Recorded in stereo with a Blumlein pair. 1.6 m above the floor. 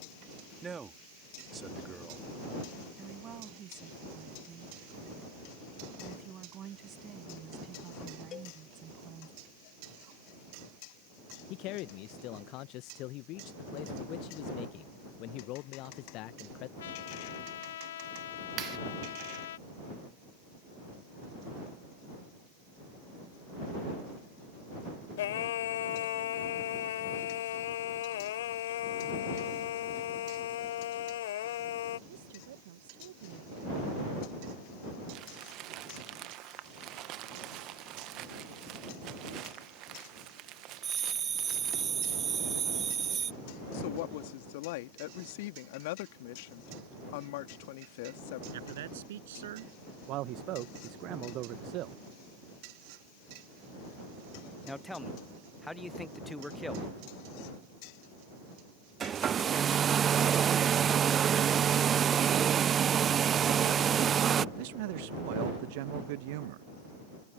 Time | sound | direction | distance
0.6 | a man speaking | 15° right | ?
3.0 | a woman speaking | 30° right | ?
8.3 | a cowbell | 30° left | ?
11.5 | a man speaking | 40° left | ?
16.8 | a trumpet | 60° left | ?
18.6 | a clap | 30° right | ?
25.2 | singing | 60° left | ?
32.1 | a woman speaking | 60° right | ?
35.1 | crumpling | 35° right | ?
40.8 | a bell | 25° right | ?
43.7 | a woman speaking | 50° left | ?
48.5 | a man speaking | 60° right | ?
50.1 | a man speaking | 35° right | ?
54.7 | a man speaking | 5° left | ?
59.0 | a hair dryer | 25° right | ?
64.5 | a man speaking | 50° right | ?